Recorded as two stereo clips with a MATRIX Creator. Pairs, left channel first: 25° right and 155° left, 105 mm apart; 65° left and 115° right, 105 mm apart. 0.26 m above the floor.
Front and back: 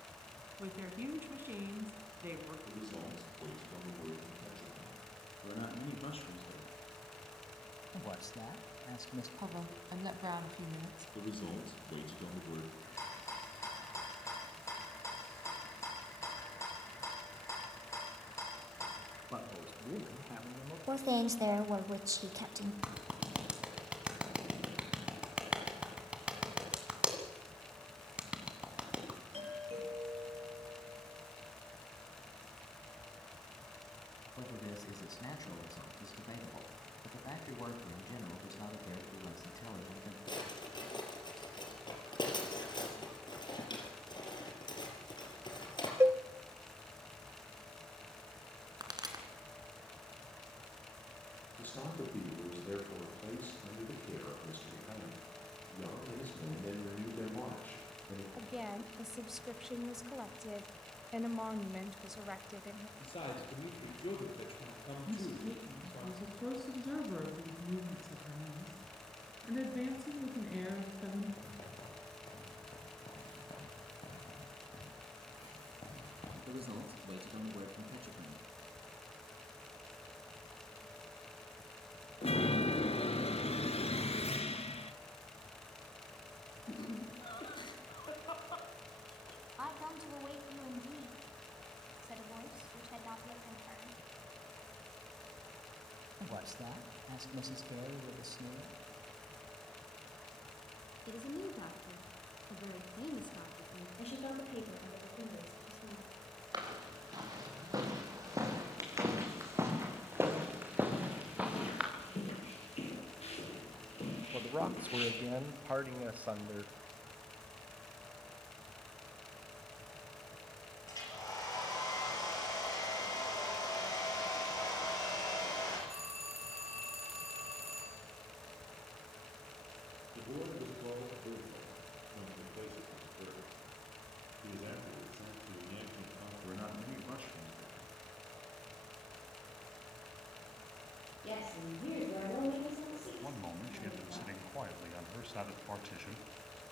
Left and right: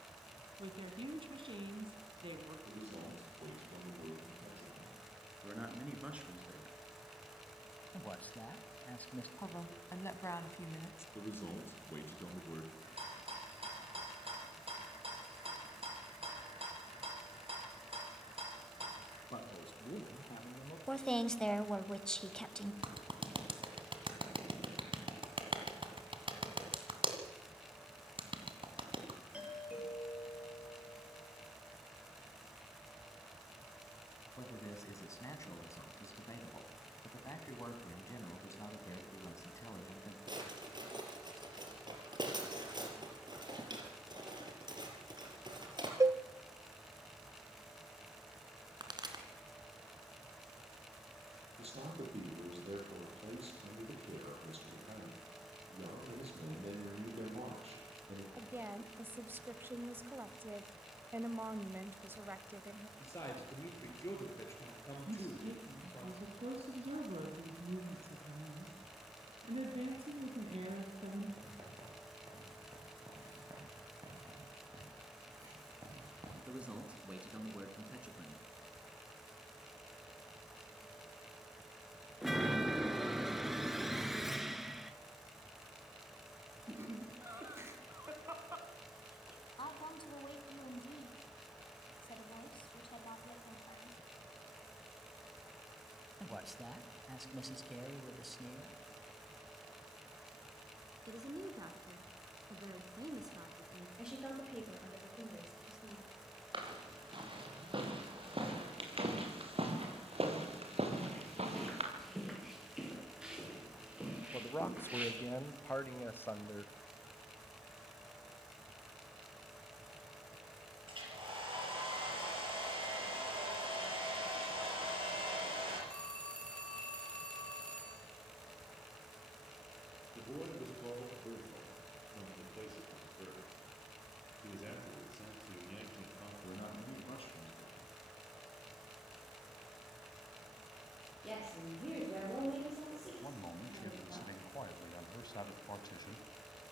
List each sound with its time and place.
0.6 s a woman speaking: 135° right, 2.5 m
2.6 s a man speaking: 105° right, 9.5 m
5.4 s a man speaking: 35° right, 3 m
7.9 s a man speaking: straight ahead, 1.4 m
9.4 s a woman speaking: 125° left, 1.8 m
11.2 s a man speaking: straight ahead, 3.5 m
12.8 s a rattle: 85° right, 6 m
19.3 s a man speaking: 80° left, 2.5 m
20.9 s a woman speaking: 145° left, 1.3 m
22.8 s a clap: 125° right, 2 m
29.3 s a doorbell: 170° left, 9 m
34.4 s a man speaking: 20° left, 2 m
40.3 s a drawer: 65° right, 4 m
46.0 s a cowbell: 150° right, 0.8 m
48.8 s a pop: 155° right, 3 m
51.6 s a man speaking: 95° right, 7.5 m
58.3 s a woman speaking: 120° right, 0.9 m
63.0 s a man speaking: 5° left, 5.5 m
65.1 s a woman speaking: 110° right, 3 m
71.4 s writing: 55° right, 7.5 m
76.5 s a man speaking: 170° left, 2.5 m
82.2 s a chime: 25° right, 1.2 m
86.7 s laughter: 50° right, 2 m
89.6 s a woman speaking: 75° left, 2.5 m
96.2 s a man speaking: 160° left, 1.5 m
101.1 s a woman speaking: 60° right, 2.5 m
104.0 s a woman speaking: 30° right, 6 m
106.5 s footsteps: 150° right, 6 m; by 111.9 s 120° right, 4.5 m
110.9 s footsteps: 10° right, 5 m; by 115.1 s 35° right, 7 m
114.3 s a man speaking: 100° left, 1.0 m
120.9 s a hair dryer: 75° right, 6 m
125.9 s a phone ringing: 150° left, 4 m
130.1 s a man speaking: 160° left, 5.5 m
136.4 s a man speaking: 80° left, 4 m
141.2 s a woman speaking: 25° right, 9 m
143.2 s a man speaking: 75° left, 1.8 m